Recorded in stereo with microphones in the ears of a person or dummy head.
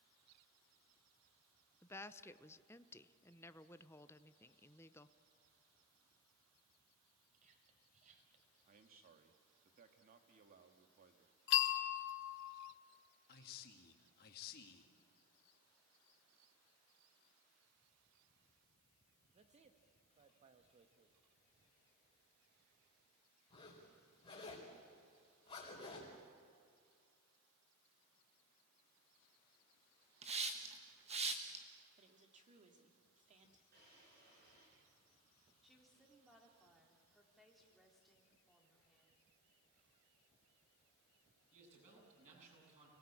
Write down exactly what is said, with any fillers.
The basket was empty and never would hold anything illegal. I am sorry, but that cannot be allowed with pleasure. I see, I see. That's it, cried Philo joyfully. But it was a truism, phantom. She was sitting by the fire, her face resting upon her hand. He has developed natural confidence.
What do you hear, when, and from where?
1.8 s a woman speaking: 10° left (ahead or behind), 0.7 m
7.3 s whispering: 40° right (ahead or behind), 6 m
8.7 s a man speaking: 40° right (ahead or behind), 1.9 m
11.5 s a bell: 60° left (ahead or behind), 1.1 m
13.3 s a man speaking: 50° left (ahead or behind), 2.5 m
19.3 s a man speaking: 30° right (ahead or behind), 1.6 m
23.5 s a zipper: 30° left (ahead or behind), 4.5 m
30.2 s a hiss: 30° right (ahead or behind), 1.4 m
32.0 s a woman speaking: 35° right (ahead or behind), 2 m
33.7 s a drawer: 50° right (ahead or behind), 6 m
35.6 s a woman speaking: centre (ahead or behind), 3.5 m
41.5 s a man speaking: 40° right (ahead or behind), 8.5 m